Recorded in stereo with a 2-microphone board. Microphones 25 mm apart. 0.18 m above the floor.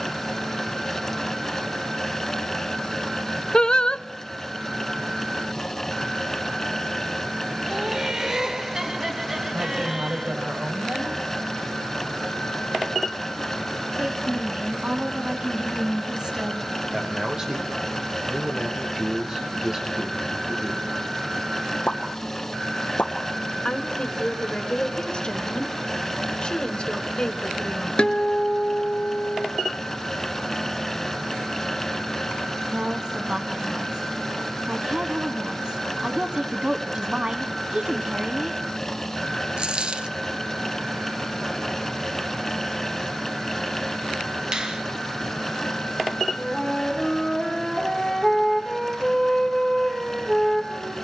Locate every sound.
3.5 s singing: 40° left (ahead or behind), 0.6 m
7.7 s laughter: 20° right (ahead or behind), 1.1 m
9.5 s a woman speaking: 75° right (ahead or behind), 8 m
14.0 s a woman speaking: 30° right (ahead or behind), 2.5 m
16.9 s a man speaking: 25° right (ahead or behind), 5.5 m
21.9 s a pop: 65° left (ahead or behind), 2 m
23.6 s a woman speaking: 40° left (ahead or behind), 2.0 m
28.0 s a guitar: 40° left (ahead or behind), 2.5 m
32.7 s a woman speaking: 35° right (ahead or behind), 1.3 m
39.6 s a dropped coin: 40° right (ahead or behind), 0.7 m
44.5 s a finger snap: 35° right (ahead or behind), 2 m
46.4 s a flute: 5° right (ahead or behind), 6.5 m